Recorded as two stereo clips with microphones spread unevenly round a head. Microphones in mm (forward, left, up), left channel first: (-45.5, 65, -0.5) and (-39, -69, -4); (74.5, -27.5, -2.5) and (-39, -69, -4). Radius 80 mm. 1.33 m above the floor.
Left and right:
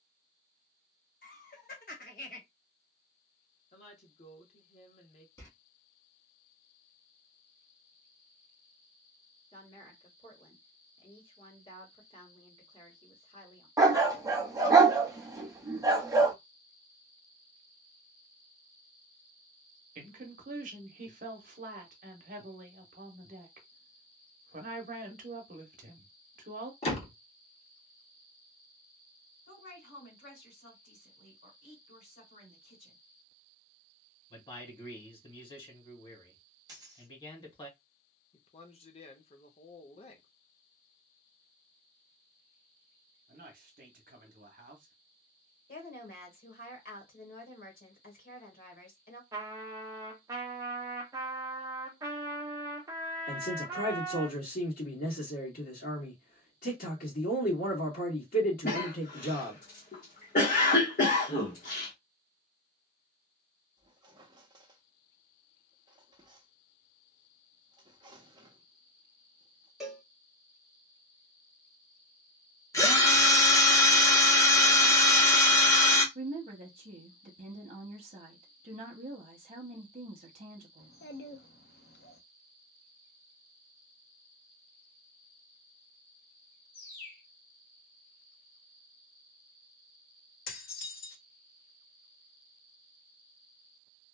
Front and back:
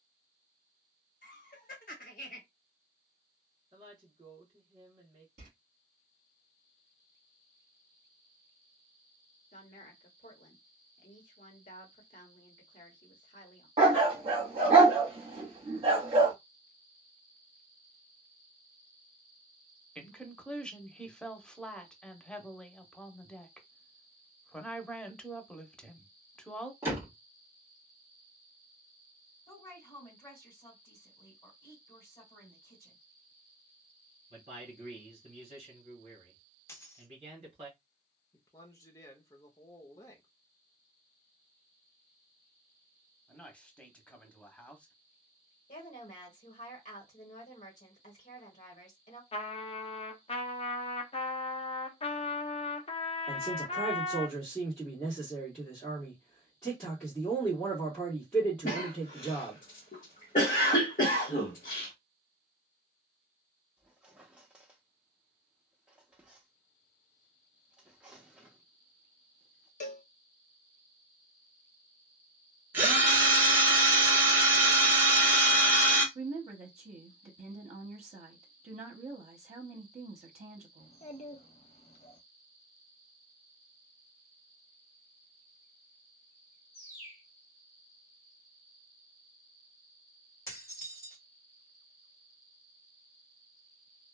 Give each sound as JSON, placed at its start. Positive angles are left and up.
{"t": 1.2, "sound": "laughter", "azimuth_deg": 55, "distance_m": 1.1}
{"t": 3.7, "sound": "a woman speaking", "azimuth_deg": 130, "distance_m": 0.9}
{"t": 5.4, "sound": "a door slam", "azimuth_deg": 155, "distance_m": 1.3}
{"t": 9.5, "sound": "a woman speaking", "azimuth_deg": 35, "distance_m": 1.0}
{"t": 13.8, "sound": "a dog barking", "azimuth_deg": -145, "distance_m": 0.9}
{"t": 19.9, "sound": "a woman speaking", "azimuth_deg": -65, "distance_m": 0.8}
{"t": 26.8, "sound": "a door slam", "azimuth_deg": 125, "distance_m": 1.2}
{"t": 29.5, "sound": "a woman speaking", "azimuth_deg": 100, "distance_m": 1.7}
{"t": 34.3, "sound": "a man speaking", "azimuth_deg": 145, "distance_m": 1.5}
{"t": 36.7, "sound": "a dropped coin", "azimuth_deg": -35, "distance_m": 0.8}
{"t": 38.3, "sound": "a man speaking", "azimuth_deg": 75, "distance_m": 0.6}
{"t": 43.3, "sound": "a man speaking", "azimuth_deg": -60, "distance_m": 0.8}
{"t": 45.7, "sound": "a woman speaking", "azimuth_deg": 65, "distance_m": 1.1}
{"t": 49.3, "sound": "a trumpet", "azimuth_deg": -20, "distance_m": 0.5}
{"t": 53.3, "sound": "a man speaking", "azimuth_deg": 100, "distance_m": 1.4}
{"t": 58.6, "sound": "a cough", "azimuth_deg": 60, "distance_m": 0.9}
{"t": 63.8, "sound": "a squeak", "azimuth_deg": -85, "distance_m": 0.7}
{"t": 69.8, "sound": "a cowbell", "azimuth_deg": 0, "distance_m": 0.7}
{"t": 72.7, "sound": "a drill", "azimuth_deg": 135, "distance_m": 0.8}
{"t": 76.2, "sound": "a woman speaking", "azimuth_deg": -125, "distance_m": 0.7}
{"t": 80.8, "sound": "a child speaking", "azimuth_deg": 75, "distance_m": 0.7}
{"t": 86.7, "sound": "a bird", "azimuth_deg": 70, "distance_m": 1.0}
{"t": 90.5, "sound": "dishes clattering", "azimuth_deg": 90, "distance_m": 1.7}